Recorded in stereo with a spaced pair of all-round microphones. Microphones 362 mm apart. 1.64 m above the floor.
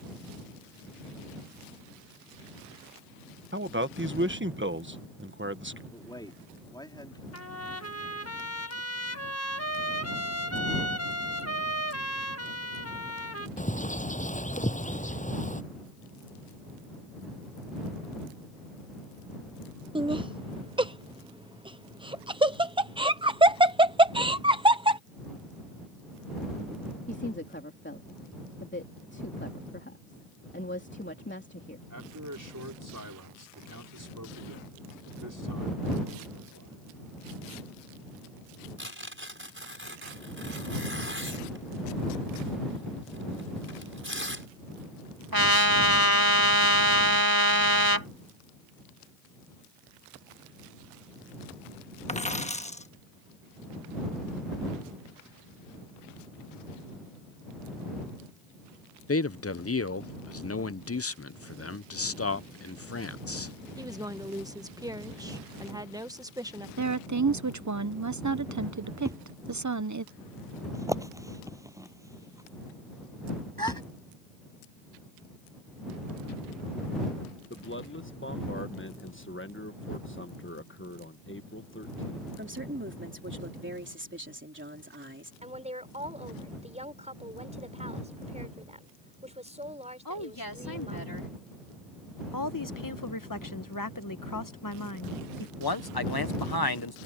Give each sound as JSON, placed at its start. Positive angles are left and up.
{"t": 3.5, "sound": "a man speaking", "side_deg": -30}
{"t": 5.9, "sound": "a man speaking", "side_deg": 10}
{"t": 7.3, "sound": "a trumpet", "side_deg": 40}
{"t": 13.6, "sound": "a bird", "side_deg": 20}
{"t": 19.9, "sound": "laughter", "side_deg": -15}
{"t": 27.1, "sound": "a woman speaking", "side_deg": 30}
{"t": 31.9, "sound": "a man speaking", "side_deg": -55}
{"t": 38.8, "sound": "tearing paper", "side_deg": -35}
{"t": 45.3, "sound": "a trumpet", "side_deg": -75}
{"t": 52.1, "sound": "a dropped coin", "side_deg": 20}
{"t": 59.1, "sound": "a man speaking", "side_deg": 40}
{"t": 63.8, "sound": "a woman speaking", "side_deg": -10}
{"t": 66.8, "sound": "a woman speaking", "side_deg": -50}
{"t": 69.0, "sound": "a thud", "side_deg": -10}
{"t": 73.6, "sound": "a gasp", "side_deg": -65}
{"t": 77.5, "sound": "a man speaking", "side_deg": 35}
{"t": 82.4, "sound": "a woman speaking", "side_deg": -30}
{"t": 85.4, "sound": "a woman speaking", "side_deg": -20}
{"t": 90.0, "sound": "a woman speaking", "side_deg": 70}
{"t": 92.3, "sound": "a woman speaking", "side_deg": 60}
{"t": 95.6, "sound": "a man speaking", "side_deg": 85}